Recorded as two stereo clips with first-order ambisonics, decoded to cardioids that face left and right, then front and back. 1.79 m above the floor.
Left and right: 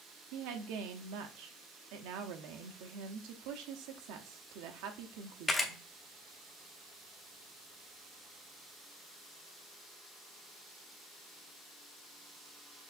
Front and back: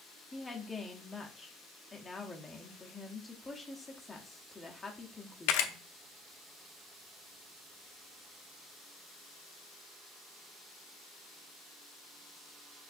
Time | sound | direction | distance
0.3 | a woman speaking | 80° right | 0.8 m
5.5 | a camera shutter | 10° left | 0.7 m